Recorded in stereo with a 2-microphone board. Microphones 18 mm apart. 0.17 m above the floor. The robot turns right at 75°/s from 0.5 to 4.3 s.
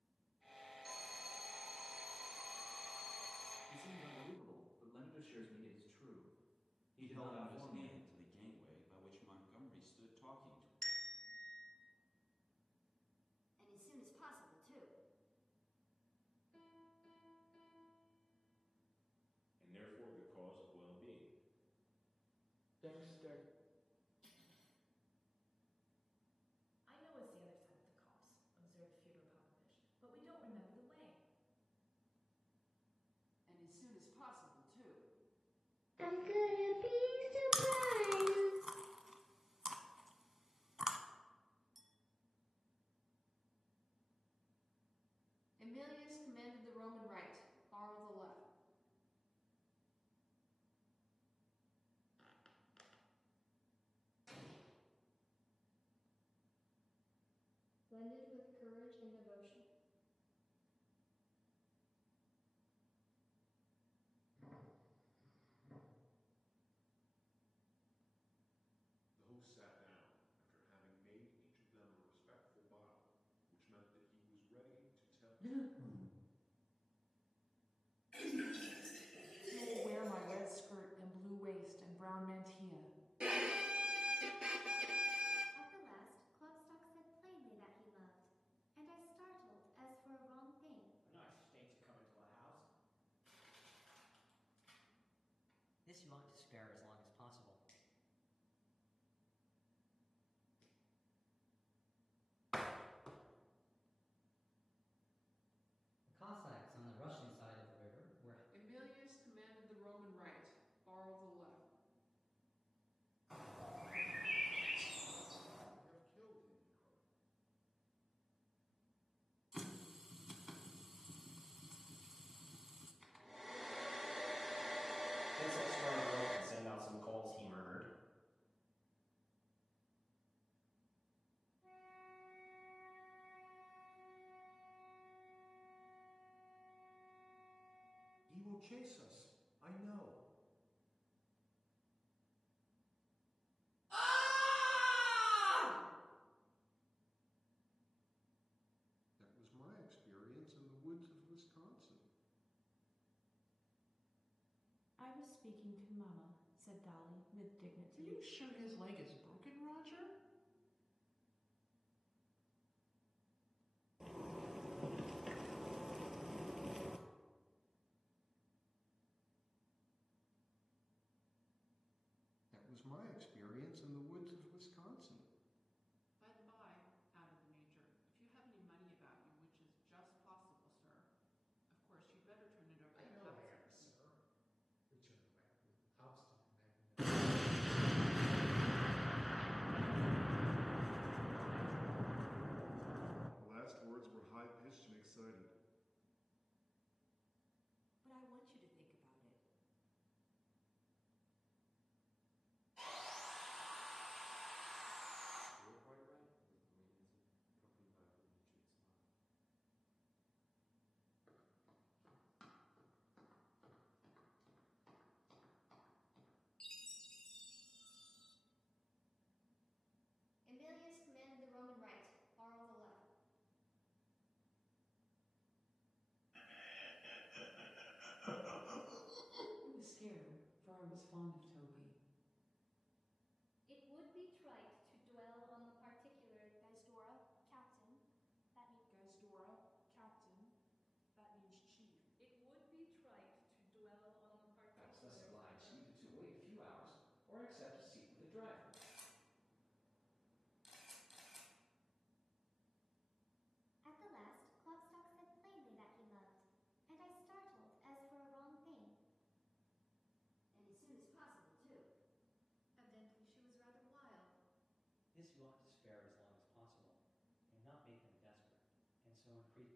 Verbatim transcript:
It seems unbelievable, but Leonard assures me it is true. He, he held out his hand to the gangway by which Montgomery stood talking to him. And as soon as possible, too. And therefore the cause of well-being. Dexter. I know it's the other side of the cost, observed Fyodor Pavlovich, but we don't remember the way. And as soon as possible, too. I'm gonna be surprised. Emilius commanded the Roman right, arm of the left. Blended with courage and devotion. The host sat down after having made each of them a respectful bow, which meant that he was ready to tell them. You will wear my red skirt and blue waist and brown mantilla. This you ought to spare as long as possible. The Cossacks on the Russian side of the river were... Emilius commanded the Roman right, bar of the left. You have killed him, he cried. Send out some calls he murdered. He will chase us, I know. Ah! That was my experience in the woods of Wisconsin. I was speaking to Mama, said Dolly with dignity. Are you sure his leg is broken, Roger? That was my experience in the woods of Wisconsin. By the by, added the Major, if you have any money about you, which is just possible, sir, of course you'd better turn it over to the I know I am, sir. Returned the man with obstinate magnanimity. The last words were high-pitched and excited. But I want you to think about it. You're quite right. The ladies accompanied by a good-natured smile. Emilius commanded the Roman right, bar of the left. I was scared, for I was fond of Toby. It would be trite to dwell on the particular Gazdora, captain. That means Gazdora, captain. That means chief. It would be trite to dwell on the particular. Perhaps less obliged either to wait a few hours or accept a seat with the driver. At the last, Klopstock said plainly that he loved, and I startled as for a wrong thing. And as soon as possible, too. Evidently she was rather wild. This you ought to spare as long as possible, and not make them desperate, and so increase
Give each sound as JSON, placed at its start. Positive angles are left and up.
{"t": 0.8, "sound": "an alarm", "azimuth_deg": 180, "distance_m": 1.3}
{"t": 3.7, "sound": "a man speaking", "azimuth_deg": -25, "distance_m": 4.0}
{"t": 7.0, "sound": "a man speaking", "side_deg": 25, "distance_m": 1.5}
{"t": 10.8, "sound": "a bell", "side_deg": 35, "distance_m": 1.8}
{"t": 13.6, "sound": "a woman speaking", "side_deg": 35, "distance_m": 1.5}
{"t": 16.5, "sound": "a piano", "side_deg": 55, "distance_m": 2.5}
{"t": 19.6, "sound": "a man speaking", "side_deg": 25, "distance_m": 3.0}
{"t": 22.8, "sound": "footsteps", "side_deg": -20, "distance_m": 1.6}
{"t": 24.2, "sound": "cutlery clinking", "side_deg": 50, "distance_m": 3.0}
{"t": 26.9, "sound": "a woman speaking", "side_deg": -45, "distance_m": 2.5}
{"t": 33.5, "sound": "a woman speaking", "side_deg": 10, "distance_m": 1.3}
{"t": 36.0, "sound": "singing", "side_deg": -35, "distance_m": 0.6}
{"t": 37.5, "sound": "chewing", "side_deg": -30, "distance_m": 0.7}
{"t": 41.8, "sound": "a clink", "side_deg": -10, "distance_m": 0.9}
{"t": 45.6, "sound": "a woman speaking", "side_deg": 20, "distance_m": 1.2}
{"t": 52.2, "sound": "a squeak", "side_deg": 45, "distance_m": 0.8}
{"t": 54.3, "sound": "an explosion", "side_deg": 10, "distance_m": 2.0}
{"t": 57.9, "sound": "a woman speaking", "side_deg": 35, "distance_m": 3.0}
{"t": 64.4, "sound": "a crack", "side_deg": 40, "distance_m": 1.8}
{"t": 69.2, "sound": "a man speaking", "side_deg": 60, "distance_m": 3.0}
{"t": 75.4, "sound": "breathing", "side_deg": 15, "distance_m": 2.5}
{"t": 78.1, "sound": "a splash", "side_deg": 65, "distance_m": 4.0}
{"t": 79.5, "sound": "a woman speaking", "side_deg": -15, "distance_m": 1.2}
{"t": 83.2, "sound": "a violin", "side_deg": -70, "distance_m": 0.7}
{"t": 85.5, "sound": "a woman speaking", "side_deg": -10, "distance_m": 2.0}
{"t": 91.0, "sound": "a man speaking", "side_deg": 65, "distance_m": 3.5}
{"t": 93.2, "sound": "crushing", "side_deg": 35, "distance_m": 2.5}
{"t": 95.9, "sound": "a man speaking", "side_deg": 25, "distance_m": 1.0}
{"t": 97.7, "sound": "a finger snap", "side_deg": 55, "distance_m": 2.5}
{"t": 102.5, "sound": "a door slam", "side_deg": 30, "distance_m": 1.4}
{"t": 106.1, "sound": "a man speaking", "side_deg": 10, "distance_m": 3.0}
{"t": 108.5, "sound": "a woman speaking", "side_deg": -40, "distance_m": 1.7}
{"t": 113.3, "sound": "a bird", "side_deg": -15, "distance_m": 1.8}
{"t": 115.8, "sound": "a man speaking", "side_deg": 45, "distance_m": 2.5}
{"t": 119.5, "sound": "a running tap", "side_deg": -25, "distance_m": 0.9}
{"t": 123.0, "sound": "a hair dryer", "side_deg": -20, "distance_m": 1.4}
{"t": 125.4, "sound": "a man speaking", "side_deg": 70, "distance_m": 4.0}
{"t": 131.6, "sound": "a flute", "side_deg": 25, "distance_m": 3.5}
{"t": 138.3, "sound": "a man speaking", "side_deg": -40, "distance_m": 1.7}
{"t": 143.9, "sound": "a scream", "side_deg": 60, "distance_m": 4.5}
{"t": 149.2, "sound": "a man speaking", "side_deg": -30, "distance_m": 1.4}
{"t": 155.0, "sound": "a woman speaking", "side_deg": -5, "distance_m": 1.1}
{"t": 158.0, "sound": "a woman speaking", "side_deg": 10, "distance_m": 1.2}
{"t": 164.0, "sound": "a zipper", "side_deg": -40, "distance_m": 0.8}
{"t": 172.5, "sound": "a man speaking", "side_deg": 15, "distance_m": 1.1}
{"t": 176.2, "sound": "a woman speaking", "side_deg": 30, "distance_m": 2.0}
{"t": 182.9, "sound": "a man speaking", "side_deg": 55, "distance_m": 3.0}
{"t": 187.0, "sound": "an explosion", "side_deg": -5, "distance_m": 0.6}
{"t": 193.4, "sound": "a man speaking", "side_deg": -40, "distance_m": 1.2}
{"t": 198.0, "sound": "a woman speaking", "side_deg": 30, "distance_m": 1.5}
{"t": 202.8, "sound": "sawing", "side_deg": 30, "distance_m": 3.5}
{"t": 205.6, "sound": "a man speaking", "side_deg": 65, "distance_m": 3.5}
{"t": 211.3, "sound": "running footsteps", "side_deg": 45, "distance_m": 3.0}
{"t": 216.6, "sound": "a chime", "side_deg": 35, "distance_m": 0.9}
{"t": 220.5, "sound": "a woman speaking", "side_deg": 30, "distance_m": 3.5}
{"t": 226.3, "sound": "laughter", "side_deg": 30, "distance_m": 1.1}
{"t": 229.6, "sound": "a woman speaking", "side_deg": 40, "distance_m": 4.5}
{"t": 233.7, "sound": "a woman speaking", "side_deg": 25, "distance_m": 3.5}
{"t": 236.6, "sound": "a woman speaking", "side_deg": 20, "distance_m": 1.4}
{"t": 238.9, "sound": "a woman speaking", "side_deg": 15, "distance_m": 2.5}
{"t": 242.2, "sound": "a woman speaking", "side_deg": -15, "distance_m": 2.5}
{"t": 244.8, "sound": "a man speaking", "side_deg": 60, "distance_m": 3.0}
{"t": 248.7, "sound": "a camera shutter", "side_deg": 0, "distance_m": 3.0}
{"t": 253.8, "sound": "a woman speaking", "side_deg": -15, "distance_m": 1.4}
{"t": 260.5, "sound": "a woman speaking", "side_deg": 45, "distance_m": 4.0}
{"t": 262.8, "sound": "a woman speaking", "side_deg": -20, "distance_m": 2.5}
{"t": 265.1, "sound": "a man speaking", "side_deg": 45, "distance_m": 4.5}